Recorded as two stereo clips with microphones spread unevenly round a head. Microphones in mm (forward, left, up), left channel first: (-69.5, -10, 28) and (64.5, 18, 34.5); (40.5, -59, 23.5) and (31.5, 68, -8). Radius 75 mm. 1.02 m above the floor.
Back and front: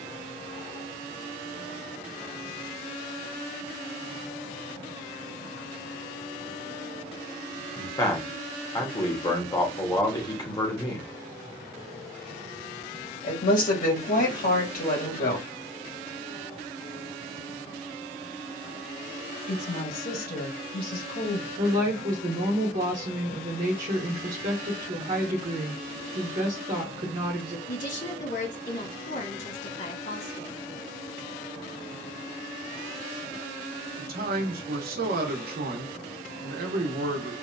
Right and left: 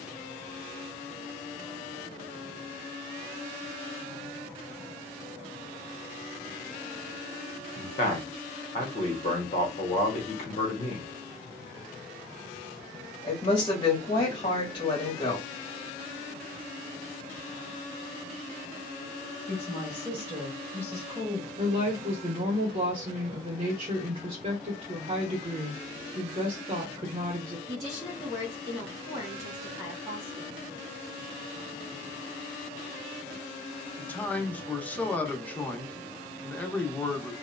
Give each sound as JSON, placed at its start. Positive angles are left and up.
{"t": 7.8, "sound": "a man speaking", "azimuth_deg": -125, "distance_m": 0.9}
{"t": 13.2, "sound": "a woman speaking", "azimuth_deg": -150, "distance_m": 1.4}
{"t": 19.5, "sound": "a woman speaking", "azimuth_deg": -170, "distance_m": 1.3}
{"t": 21.6, "sound": "a woman speaking", "azimuth_deg": 45, "distance_m": 0.9}
{"t": 27.7, "sound": "a woman speaking", "azimuth_deg": 155, "distance_m": 1.5}
{"t": 34.0, "sound": "a man speaking", "azimuth_deg": 0, "distance_m": 0.7}